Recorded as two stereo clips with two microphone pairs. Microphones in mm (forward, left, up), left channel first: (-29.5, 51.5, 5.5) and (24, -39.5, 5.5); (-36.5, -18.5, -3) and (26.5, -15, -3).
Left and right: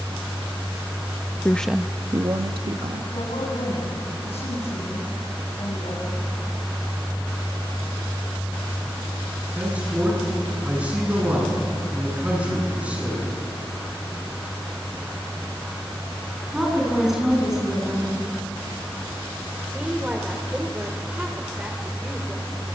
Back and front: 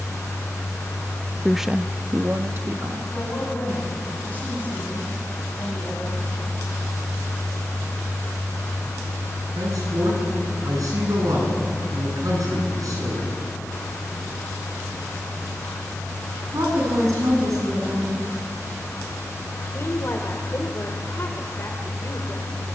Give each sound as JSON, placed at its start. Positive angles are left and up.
{"t": 1.4, "sound": "a woman speaking", "azimuth_deg": 105, "distance_m": 0.7}
{"t": 3.1, "sound": "a woman speaking", "azimuth_deg": 120, "distance_m": 7.5}
{"t": 9.6, "sound": "a man speaking", "azimuth_deg": 20, "distance_m": 8.0}
{"t": 16.5, "sound": "a woman speaking", "azimuth_deg": 25, "distance_m": 8.0}
{"t": 19.7, "sound": "a woman speaking", "azimuth_deg": -135, "distance_m": 2.0}